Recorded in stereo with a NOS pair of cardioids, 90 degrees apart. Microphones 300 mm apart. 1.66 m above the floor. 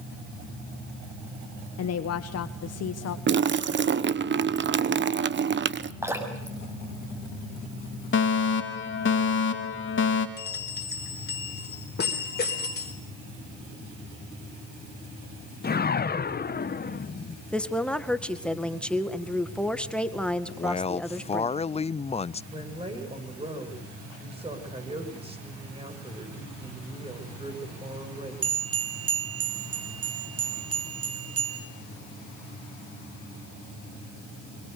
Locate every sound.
1.8 s a woman speaking: 55° left, 1.2 m
3.3 s a splash: 40° right, 1.1 m
6.0 s dripping: 10° right, 6.5 m
8.1 s a fire alarm: 40° left, 3.5 m
10.4 s a bell: 35° left, 4 m
15.6 s a whoosh: 30° left, 1.3 m
17.5 s a woman speaking: 5° left, 1.8 m
20.5 s a man speaking: 20° left, 0.6 m
22.5 s a woman speaking: 20° right, 7.5 m
28.4 s a bell: 50° right, 4 m